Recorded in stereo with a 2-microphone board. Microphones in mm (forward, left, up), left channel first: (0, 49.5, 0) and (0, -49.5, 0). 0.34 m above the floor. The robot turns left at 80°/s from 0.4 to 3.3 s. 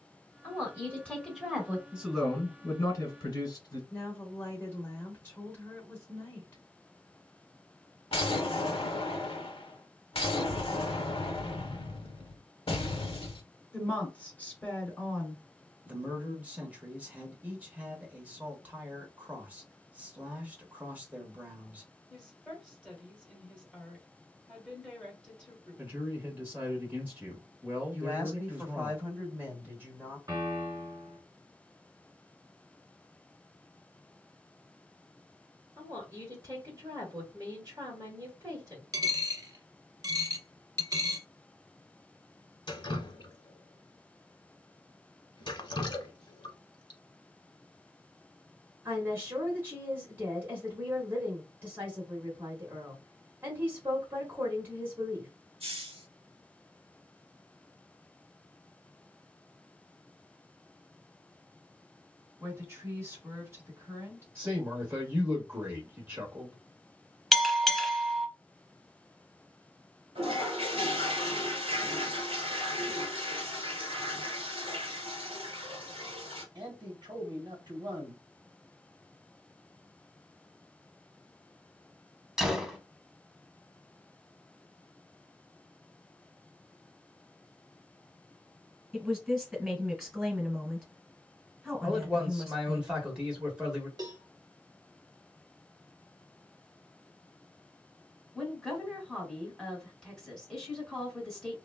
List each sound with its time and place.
0.4 s a woman speaking: 70° left, 1.6 m; by 1.8 s 40° right, 1.6 m
1.9 s a man speaking: 160° right, 1.7 m; by 3.8 s 90° left, 1.7 m
3.9 s a woman speaking: 20° left (ahead or behind), 0.9 m
8.1 s an explosion: 70° left (ahead or behind), 0.7 m
13.7 s a woman speaking: 15° left (ahead or behind), 1.5 m
15.8 s a man speaking: 15° right (ahead or behind), 0.8 m
22.1 s a woman speaking: 5° left (ahead or behind), 1.5 m
25.8 s a man speaking: 15° right (ahead or behind), 0.9 m
27.9 s a woman speaking: 20° right (ahead or behind), 1.5 m
30.3 s a piano: 35° right (ahead or behind), 1.7 m
35.8 s a woman speaking: 30° right (ahead or behind), 1.3 m
38.9 s a dropped coin: 40° right (ahead or behind), 0.5 m
42.7 s dripping: 50° left (ahead or behind), 0.6 m
48.9 s a woman speaking: 20° right (ahead or behind), 1.2 m
55.6 s a hiss: 75° right (ahead or behind), 0.6 m
62.4 s a woman speaking: 25° right (ahead or behind), 1.6 m
64.3 s a man speaking: 20° right (ahead or behind), 1.0 m
67.3 s a bell: centre (ahead or behind), 0.6 m
70.2 s a toilet flushing: 90° right, 1.1 m
76.5 s a man speaking: 45° right (ahead or behind), 1.5 m
82.4 s a gunshot: 5° right (ahead or behind), 0.6 m
88.9 s a woman speaking: 15° right (ahead or behind), 1.4 m
91.8 s a man speaking: 10° right (ahead or behind), 1.1 m
94.0 s a cowbell: 45° right (ahead or behind), 0.8 m
98.3 s a woman speaking: 5° left (ahead or behind), 1.4 m